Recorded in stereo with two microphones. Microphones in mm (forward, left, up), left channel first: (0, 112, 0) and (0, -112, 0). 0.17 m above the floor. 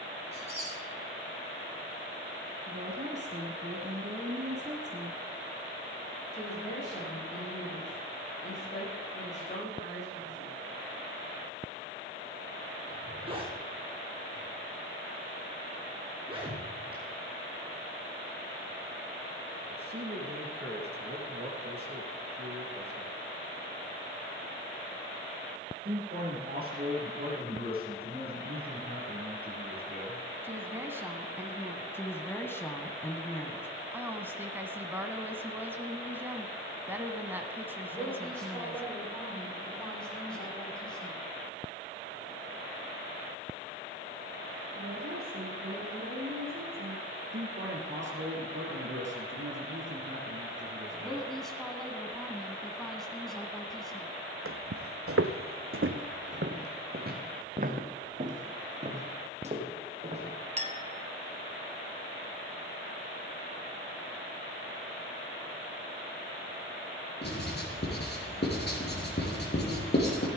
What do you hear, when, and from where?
0.3 s a squeak: 30° right (ahead or behind), 5 m
2.7 s a woman speaking: 30° right (ahead or behind), 1.4 m
6.3 s a woman speaking: 30° left (ahead or behind), 7 m
12.9 s a zipper: 25° right (ahead or behind), 3.5 m
19.7 s a man speaking: 45° right (ahead or behind), 3 m
25.9 s a man speaking: 40° right (ahead or behind), 4.5 m
30.4 s a woman speaking: 10° right (ahead or behind), 1.4 m
31.9 s a woman speaking: 10° left (ahead or behind), 1.0 m
33.9 s a woman speaking: 10° right (ahead or behind), 1.0 m
37.8 s a woman speaking: 5° left (ahead or behind), 6 m
44.8 s a woman speaking: 45° right (ahead or behind), 3 m
47.3 s a man speaking: 55° right (ahead or behind), 3 m
50.9 s a woman speaking: centre (ahead or behind), 1.2 m
54.5 s footsteps: 70° right (ahead or behind), 0.7 m; by 60.3 s 30° right (ahead or behind), 3 m
60.6 s a clink: 30° right (ahead or behind), 0.9 m
67.2 s writing: 50° left (ahead or behind), 3 m